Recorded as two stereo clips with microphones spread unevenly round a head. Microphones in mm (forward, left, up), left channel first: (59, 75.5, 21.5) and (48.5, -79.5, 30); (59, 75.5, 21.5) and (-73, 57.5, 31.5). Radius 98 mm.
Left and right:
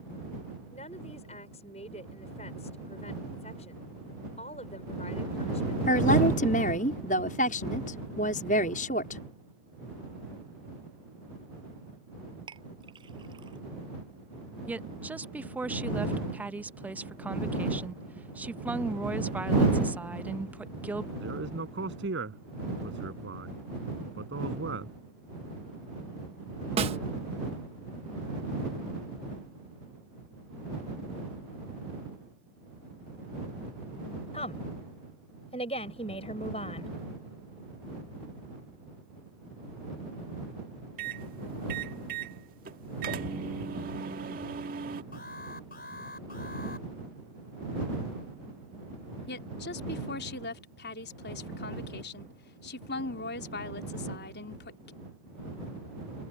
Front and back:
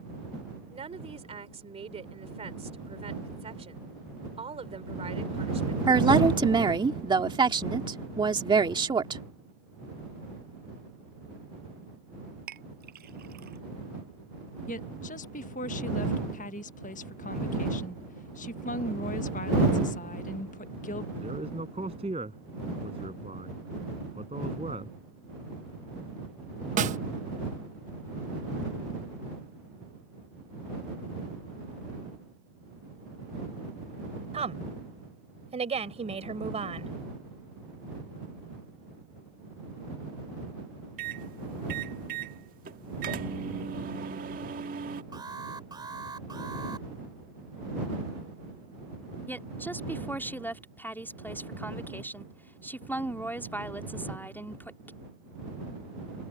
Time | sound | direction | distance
0.7 | a woman speaking | 145° left | ?
5.9 | a woman speaking | 135° left | ?
12.5 | a clink | 160° right | ?
14.7 | a woman speaking | 15° right | ?
21.2 | a man speaking | 110° right | ?
26.8 | a snare drum | 145° right | ?
34.3 | a woman speaking | 150° left | ?
41.0 | a microwave | 135° right | ?
45.1 | an alarm | 130° left | ?
49.3 | a woman speaking | 85° left | ?